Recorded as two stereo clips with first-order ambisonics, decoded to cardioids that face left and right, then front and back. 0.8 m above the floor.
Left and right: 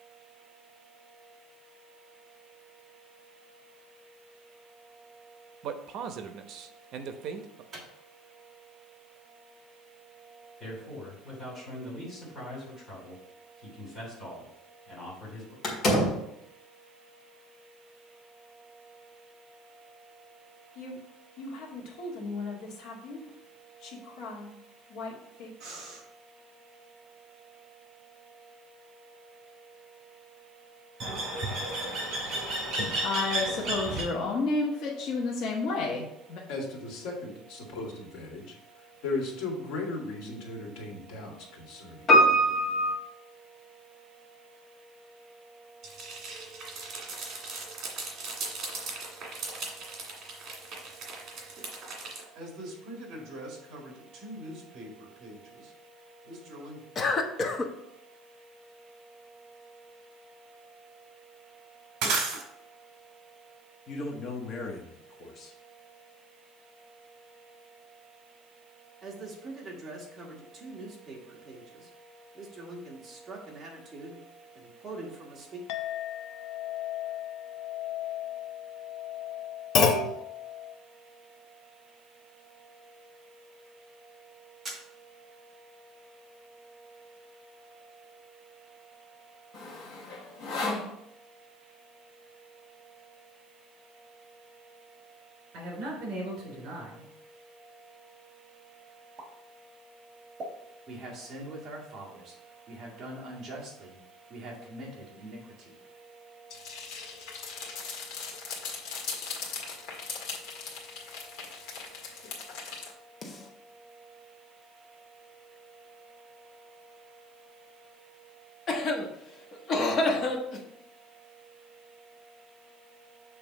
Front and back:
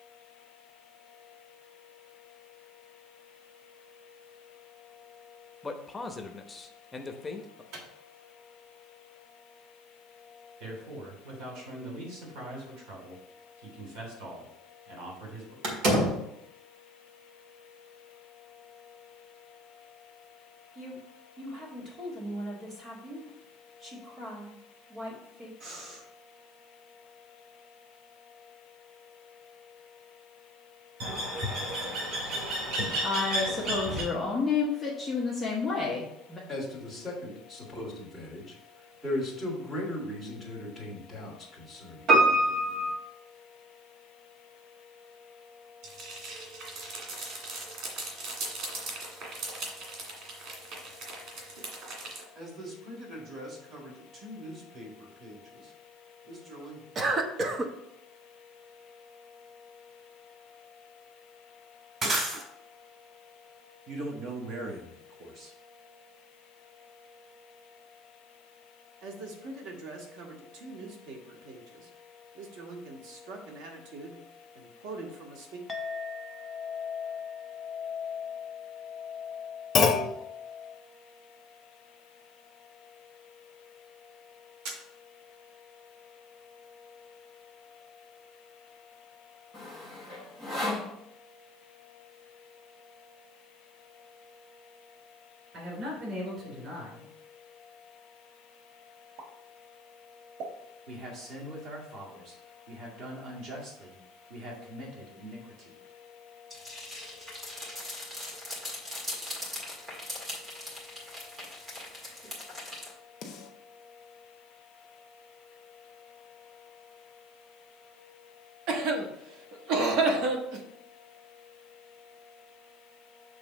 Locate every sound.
5.6 s a man speaking: 75° right, 0.6 m
7.7 s a microwave: 155° right, 1.5 m
10.6 s a man speaking: 170° left, 3 m
15.6 s a door slam: 150° left, 1.8 m
20.8 s a woman speaking: 120° left, 2 m
25.6 s breathing: 135° right, 2.5 m
31.0 s a bird: 150° right, 2.5 m
33.0 s a woman speaking: 85° left, 1.1 m
36.5 s a man speaking: 95° left, 2 m
42.1 s a piano: 145° left, 2 m
45.8 s frying: 145° right, 1.9 m
52.4 s a man speaking: 135° right, 2.0 m
57.0 s a cough: 140° left, 0.7 m
62.0 s breaking glass: 125° right, 1.8 m
63.9 s a man speaking: 140° left, 1.2 m
69.0 s a man speaking: 160° right, 1.5 m
75.7 s a clink: 90° left, 0.7 m
79.8 s a clunk: 60° left, 0.6 m
84.7 s a camera shutter: 170° right, 2 m
89.5 s sawing: 115° left, 1.6 m
95.5 s a man speaking: 125° right, 3.5 m
99.2 s a pop: 155° right, 1.2 m
100.9 s a man speaking: 155° right, 2 m
106.5 s frying: 110° left, 1.7 m
113.2 s a snare drum: 30° left, 0.9 m
118.7 s a cough: 150° left, 1.1 m